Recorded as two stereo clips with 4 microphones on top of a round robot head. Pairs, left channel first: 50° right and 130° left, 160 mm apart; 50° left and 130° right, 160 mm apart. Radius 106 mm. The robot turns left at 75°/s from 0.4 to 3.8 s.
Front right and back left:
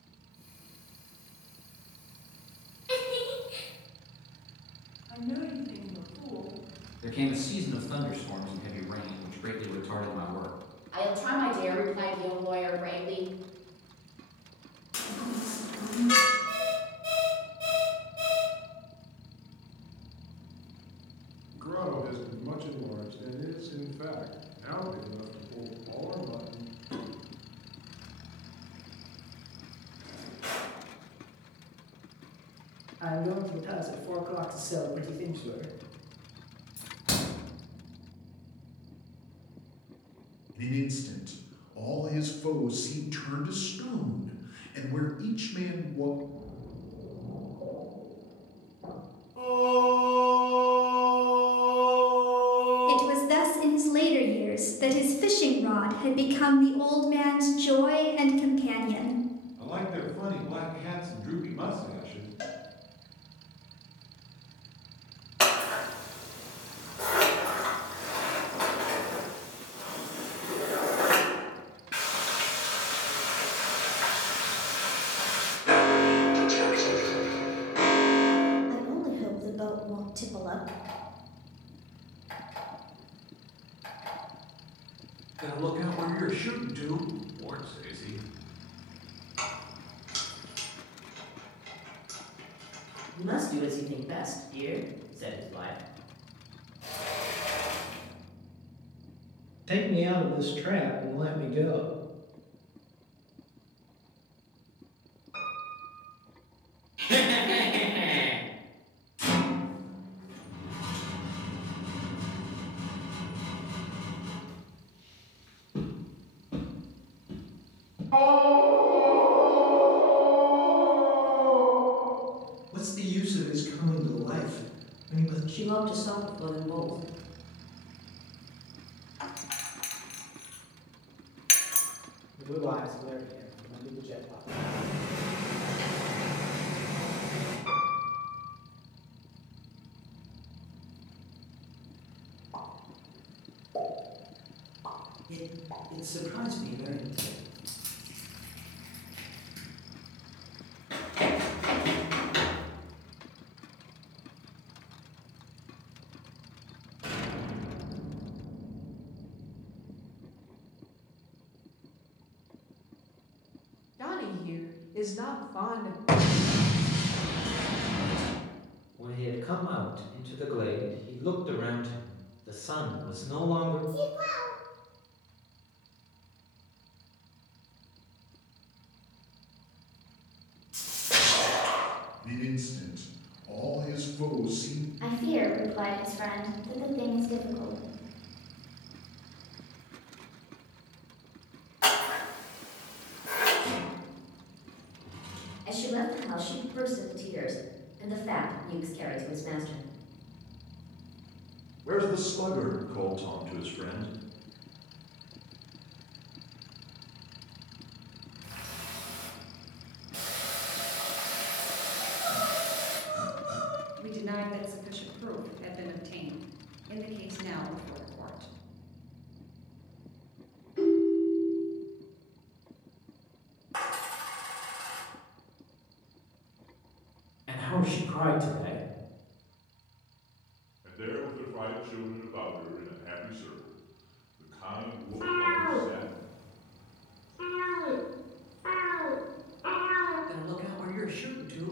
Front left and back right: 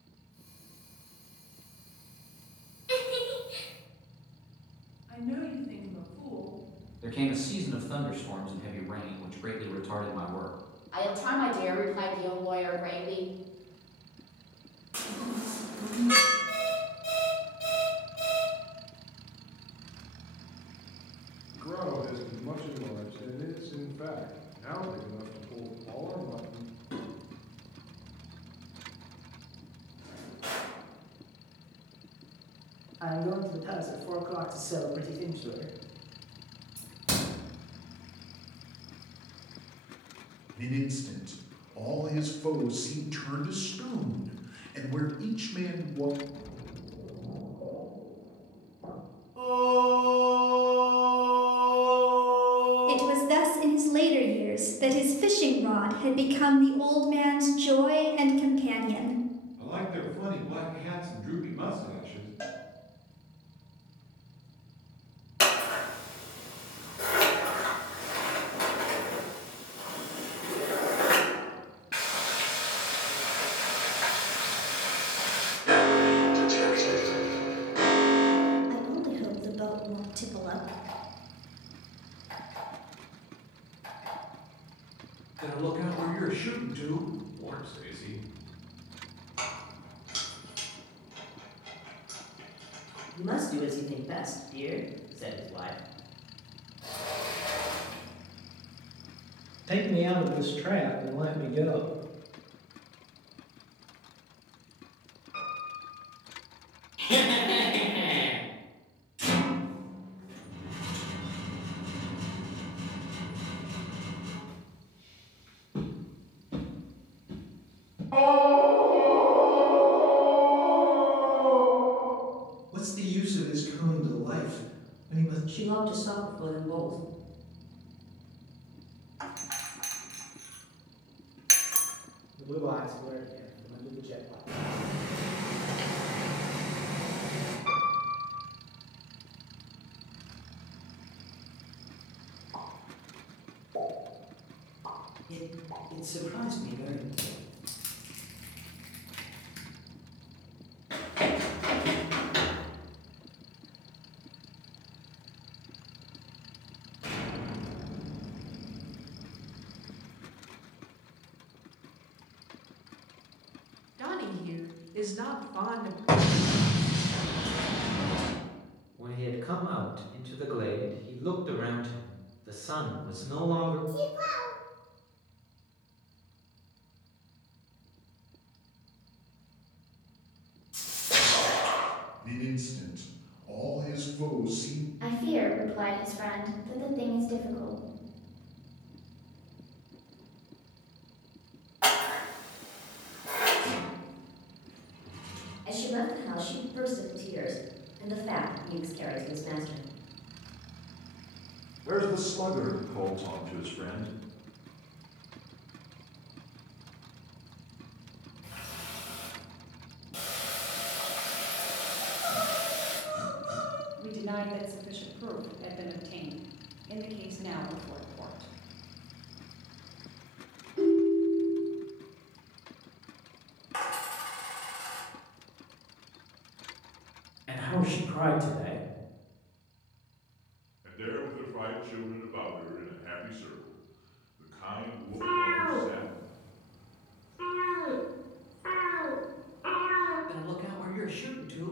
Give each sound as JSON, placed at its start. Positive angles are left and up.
{"t": 2.9, "sound": "a giggle", "azimuth_deg": 35, "distance_m": 1.1}
{"t": 5.1, "sound": "a woman speaking", "azimuth_deg": 10, "distance_m": 1.5}
{"t": 7.0, "sound": "a man speaking", "azimuth_deg": -40, "distance_m": 1.1}
{"t": 10.9, "sound": "a woman speaking", "azimuth_deg": 90, "distance_m": 1.0}
{"t": 14.9, "sound": "a chime", "azimuth_deg": -55, "distance_m": 0.5}
{"t": 16.5, "sound": "an alarm clock", "azimuth_deg": 70, "distance_m": 1.3}
{"t": 21.6, "sound": "a man speaking", "azimuth_deg": 125, "distance_m": 0.6}
{"t": 26.9, "sound": "dishes clattering", "azimuth_deg": 55, "distance_m": 1.3}
{"t": 30.0, "sound": "a drawer", "azimuth_deg": -75, "distance_m": 1.9}
{"t": 33.0, "sound": "a man speaking", "azimuth_deg": 155, "distance_m": 0.7}
{"t": 36.8, "sound": "a crack", "azimuth_deg": -80, "distance_m": 1.9}
{"t": 40.5, "sound": "a man speaking", "azimuth_deg": -45, "distance_m": 0.7}
{"t": 46.2, "sound": "a splash", "azimuth_deg": 90, "distance_m": 0.8}
{"t": 49.4, "sound": "singing", "azimuth_deg": -85, "distance_m": 1.0}
{"t": 52.9, "sound": "a woman speaking", "azimuth_deg": -85, "distance_m": 0.5}
{"t": 59.6, "sound": "a man speaking", "azimuth_deg": -125, "distance_m": 0.9}
{"t": 62.4, "sound": "a cowbell", "azimuth_deg": -30, "distance_m": 0.6}
{"t": 65.4, "sound": "scissors", "azimuth_deg": 35, "distance_m": 0.7}
{"t": 71.9, "sound": "frying", "azimuth_deg": -40, "distance_m": 1.6}
{"t": 75.7, "sound": "an alarm", "azimuth_deg": -100, "distance_m": 1.6}
{"t": 78.7, "sound": "a woman speaking", "azimuth_deg": -155, "distance_m": 0.6}
{"t": 80.7, "sound": "an alarm clock", "azimuth_deg": -90, "distance_m": 1.7}
{"t": 85.4, "sound": "a man speaking", "azimuth_deg": 65, "distance_m": 0.9}
{"t": 89.4, "sound": "keys jangling", "azimuth_deg": 165, "distance_m": 0.7}
{"t": 93.1, "sound": "a man speaking", "azimuth_deg": 120, "distance_m": 0.8}
{"t": 96.8, "sound": "a sliding door", "azimuth_deg": -10, "distance_m": 0.6}
{"t": 99.7, "sound": "a man speaking", "azimuth_deg": 155, "distance_m": 0.8}
{"t": 105.3, "sound": "a piano", "azimuth_deg": 15, "distance_m": 1.7}
{"t": 107.0, "sound": "laughter", "azimuth_deg": 105, "distance_m": 1.0}
{"t": 109.2, "sound": "a rattle", "azimuth_deg": -95, "distance_m": 1.9}
{"t": 114.5, "sound": "footsteps", "azimuth_deg": 5, "distance_m": 1.5}
{"t": 118.1, "sound": "a scream", "azimuth_deg": 145, "distance_m": 0.5}
{"t": 122.7, "sound": "a man speaking", "azimuth_deg": -85, "distance_m": 1.9}
{"t": 125.5, "sound": "a woman speaking", "azimuth_deg": -75, "distance_m": 1.8}
{"t": 129.2, "sound": "a doorbell", "azimuth_deg": -75, "distance_m": 0.5}
{"t": 132.4, "sound": "a man speaking", "azimuth_deg": -145, "distance_m": 1.6}
{"t": 134.5, "sound": "boiling", "azimuth_deg": -160, "distance_m": 0.5}
{"t": 137.7, "sound": "a piano", "azimuth_deg": -150, "distance_m": 1.7}
{"t": 142.5, "sound": "a pop", "azimuth_deg": -130, "distance_m": 0.8}
{"t": 145.3, "sound": "a man speaking", "azimuth_deg": 100, "distance_m": 0.8}
{"t": 147.1, "sound": "crushing", "azimuth_deg": 65, "distance_m": 0.5}
{"t": 150.9, "sound": "running footsteps", "azimuth_deg": -10, "distance_m": 1.5}
{"t": 157.0, "sound": "an explosion", "azimuth_deg": 70, "distance_m": 1.2}
{"t": 164.0, "sound": "a woman speaking", "azimuth_deg": -120, "distance_m": 0.5}
{"t": 166.1, "sound": "an explosion", "azimuth_deg": -20, "distance_m": 1.0}
{"t": 169.0, "sound": "a man speaking", "azimuth_deg": -105, "distance_m": 0.8}
{"t": 173.9, "sound": "a child speaking", "azimuth_deg": -170, "distance_m": 0.6}
{"t": 180.7, "sound": "a splash", "azimuth_deg": 55, "distance_m": 0.6}
{"t": 182.2, "sound": "a man speaking", "azimuth_deg": -85, "distance_m": 1.9}
{"t": 185.0, "sound": "a woman speaking", "azimuth_deg": -90, "distance_m": 1.6}
{"t": 191.8, "sound": "scissors", "azimuth_deg": -55, "distance_m": 1.2}
{"t": 193.6, "sound": "a rattle", "azimuth_deg": -170, "distance_m": 0.7}
{"t": 195.7, "sound": "a woman speaking", "azimuth_deg": -75, "distance_m": 1.8}
{"t": 201.8, "sound": "a man speaking", "azimuth_deg": -65, "distance_m": 1.5}
{"t": 208.4, "sound": "a running tap", "azimuth_deg": 100, "distance_m": 0.6}
{"t": 212.0, "sound": "crying", "azimuth_deg": 20, "distance_m": 1.9}
{"t": 214.0, "sound": "a woman speaking", "azimuth_deg": 165, "distance_m": 0.5}
{"t": 220.8, "sound": "a ringtone", "azimuth_deg": -80, "distance_m": 1.9}
{"t": 223.7, "sound": "a dropped coin", "azimuth_deg": 75, "distance_m": 0.8}
{"t": 227.5, "sound": "a man speaking", "azimuth_deg": 15, "distance_m": 1.2}
{"t": 230.8, "sound": "a man speaking", "azimuth_deg": -160, "distance_m": 0.6}
{"t": 235.1, "sound": "a cat meowing", "azimuth_deg": -15, "distance_m": 0.6}
{"t": 240.3, "sound": "a man speaking", "azimuth_deg": 100, "distance_m": 0.9}